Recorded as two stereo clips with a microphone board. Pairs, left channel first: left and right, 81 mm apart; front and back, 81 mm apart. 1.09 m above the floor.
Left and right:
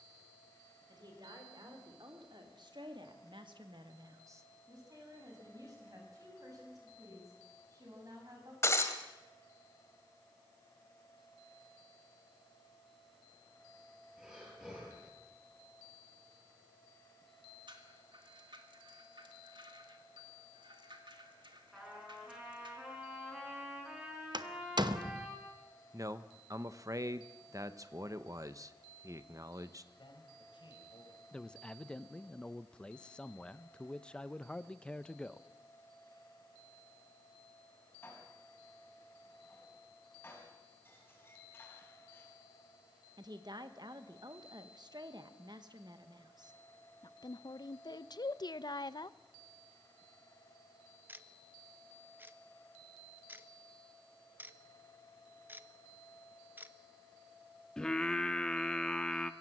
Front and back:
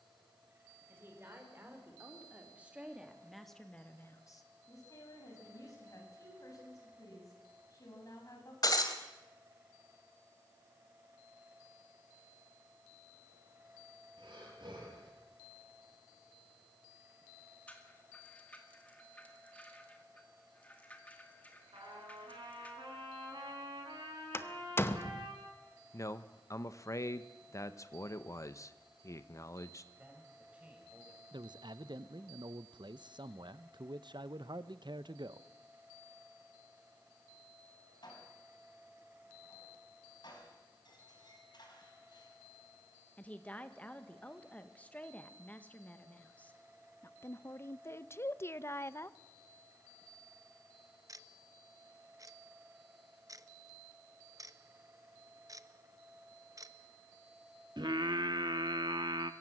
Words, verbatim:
And he dived out of the old oak straight at Master Meadow Mouse. Miss Taylor has been used to have two persons to please. She will now have a... No, I'm afraid that's what it was, he acknowledged. Then the king told him there was evidently an old place somewhere to which I would hardly care to go. And he dived out of the old oak straight at Master Meadow Mouse. Not been hoarding food too, dear Diva?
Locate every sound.
0.9 s a woman speaking: 120° right, 5.5 m; by 4.5 s 30° right, 1.6 m
4.7 s a woman speaking: 45° right, 7.5 m
8.6 s breaking glass: 35° left, 2 m
14.2 s breathing: 170° right, 7.5 m
17.7 s a rattle: 70° right, 2 m
21.7 s a trumpet: 170° right, 7.5 m
24.3 s a door slam: 60° right, 0.8 m
25.9 s a man speaking: 45° right, 0.9 m
30.0 s a man speaking: 105° left, 5.5 m
31.3 s a man speaking: 170° left, 0.8 m
38.0 s dishes clattering: 25° left, 6 m
43.2 s a woman speaking: 70° right, 1.4 m
47.0 s a woman speaking: 60° left, 0.6 m
51.1 s ticking: 150° right, 0.7 m
57.8 s singing: 170° left, 0.9 m